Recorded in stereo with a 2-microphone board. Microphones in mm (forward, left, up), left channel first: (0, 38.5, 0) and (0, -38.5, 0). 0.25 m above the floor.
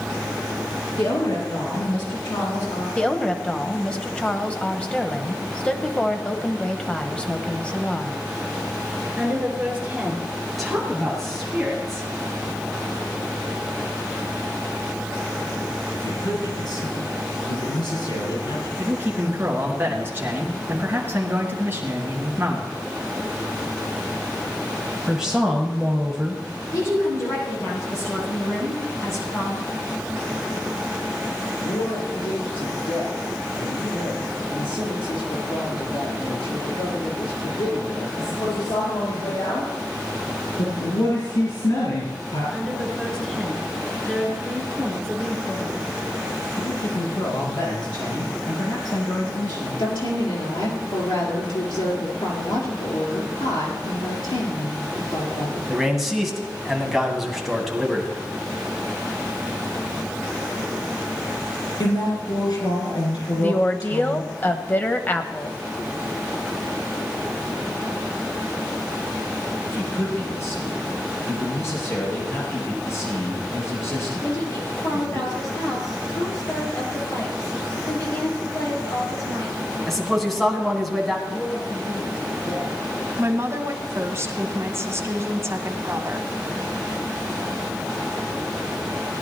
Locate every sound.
1.0 s a woman speaking: 65° left (ahead or behind), 5 m; by 2.9 s 70° left (ahead or behind), 4.5 m
3.0 s a woman speaking: 15° left (ahead or behind), 1.1 m
9.2 s a woman speaking: 15° right (ahead or behind), 5 m
10.6 s a woman speaking: centre (ahead or behind), 4 m
15.9 s a man speaking: 70° left (ahead or behind), 6.5 m
18.8 s a man speaking: 25° right (ahead or behind), 3.5 m
25.1 s a woman speaking: 10° right (ahead or behind), 1.6 m
26.7 s a woman speaking: 45° left (ahead or behind), 8 m
31.6 s a man speaking: 75° left (ahead or behind), 4.5 m
38.2 s a woman speaking: 70° left (ahead or behind), 5.5 m
40.6 s a man speaking: 60° left (ahead or behind), 4.5 m
42.5 s a woman speaking: 5° left (ahead or behind), 3 m
46.6 s a man speaking: 65° left (ahead or behind), 7.5 m
49.8 s a woman speaking: 80° left, 4.5 m
55.7 s a man speaking: centre (ahead or behind), 2 m
61.8 s a woman speaking: 65° left (ahead or behind), 6.5 m
63.4 s a woman speaking: 25° left (ahead or behind), 0.9 m
69.6 s a man speaking: 35° left (ahead or behind), 7.5 m
74.2 s a woman speaking: 45° left (ahead or behind), 4.5 m
79.9 s a woman speaking: centre (ahead or behind), 2.5 m
81.3 s a man speaking: 35° left (ahead or behind), 7.5 m
83.2 s a woman speaking: 35° right (ahead or behind), 1.5 m